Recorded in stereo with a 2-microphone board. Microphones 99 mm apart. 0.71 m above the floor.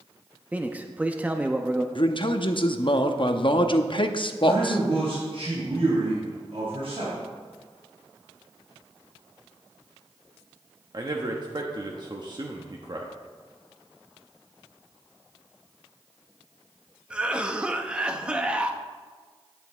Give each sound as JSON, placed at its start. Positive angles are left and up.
{"t": 0.5, "sound": "a man speaking", "side_deg": -15, "distance_m": 0.6}
{"t": 1.9, "sound": "a man speaking", "side_deg": 50, "distance_m": 0.7}
{"t": 4.4, "sound": "a man speaking", "side_deg": -60, "distance_m": 3.5}
{"t": 10.9, "sound": "a man speaking", "side_deg": -40, "distance_m": 0.9}
{"t": 17.1, "sound": "a cough", "side_deg": -10, "distance_m": 0.7}